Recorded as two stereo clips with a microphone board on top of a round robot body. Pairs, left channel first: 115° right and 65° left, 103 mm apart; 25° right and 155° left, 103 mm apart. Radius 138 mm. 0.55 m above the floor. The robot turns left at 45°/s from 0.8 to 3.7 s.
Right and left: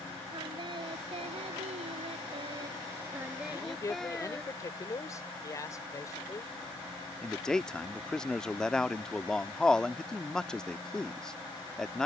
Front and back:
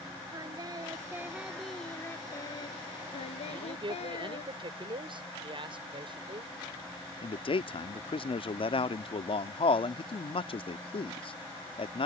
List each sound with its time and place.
0.3 s singing: 105° left; by 4.4 s 25° right
3.4 s a man speaking: 160° right; by 6.5 s 170° right
7.2 s a man speaking: 30° right